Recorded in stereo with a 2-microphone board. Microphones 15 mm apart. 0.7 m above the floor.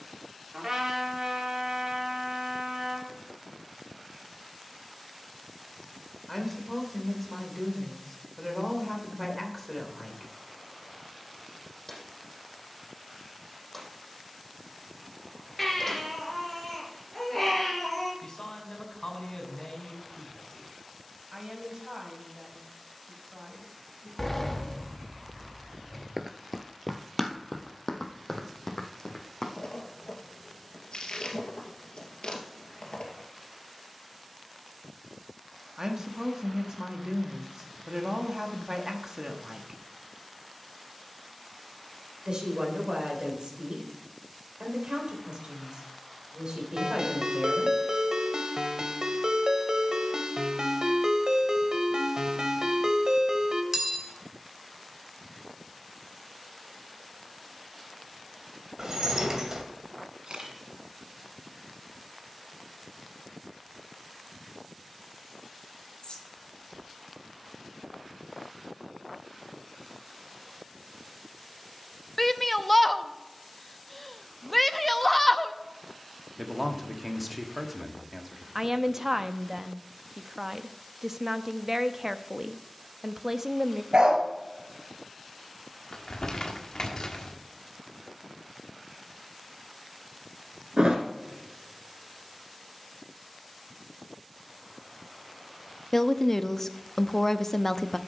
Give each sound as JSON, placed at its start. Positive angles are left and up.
{"t": 0.5, "sound": "a trumpet", "side_deg": -35, "distance_m": 2.0}
{"t": 6.3, "sound": "a woman speaking", "side_deg": 10, "distance_m": 2.5}
{"t": 11.9, "sound": "a drawer", "side_deg": 20, "distance_m": 6.0}
{"t": 15.6, "sound": "a baby crying", "side_deg": 10, "distance_m": 3.5}
{"t": 18.2, "sound": "a man speaking", "side_deg": 50, "distance_m": 3.5}
{"t": 21.3, "sound": "a woman speaking", "side_deg": -45, "distance_m": 3.5}
{"t": 24.2, "sound": "a sliding door", "side_deg": 15, "distance_m": 0.9}
{"t": 26.2, "sound": "running footsteps", "side_deg": -20, "distance_m": 0.7}
{"t": 29.6, "sound": "a splash", "side_deg": 70, "distance_m": 2.0}
{"t": 35.8, "sound": "a woman speaking", "side_deg": -35, "distance_m": 1.2}
{"t": 42.2, "sound": "a woman speaking", "side_deg": -65, "distance_m": 3.5}
{"t": 46.8, "sound": "a ringtone", "side_deg": -60, "distance_m": 1.1}
{"t": 53.7, "sound": "a bell", "side_deg": -35, "distance_m": 1.5}
{"t": 58.8, "sound": "dishes clattering", "side_deg": -45, "distance_m": 2.0}
{"t": 60.2, "sound": "a camera shutter", "side_deg": -60, "distance_m": 1.9}
{"t": 66.0, "sound": "a bird", "side_deg": 80, "distance_m": 2.0}
{"t": 72.2, "sound": "a shout", "side_deg": 10, "distance_m": 0.5}
{"t": 76.4, "sound": "a man speaking", "side_deg": 0, "distance_m": 1.2}
{"t": 78.5, "sound": "a woman speaking", "side_deg": -25, "distance_m": 0.5}
{"t": 83.9, "sound": "a dog barking", "side_deg": -70, "distance_m": 3.0}
{"t": 85.9, "sound": "crumpling", "side_deg": 55, "distance_m": 1.4}
{"t": 90.8, "sound": "a thud", "side_deg": -75, "distance_m": 2.0}
{"t": 95.9, "sound": "a woman speaking", "side_deg": 25, "distance_m": 0.6}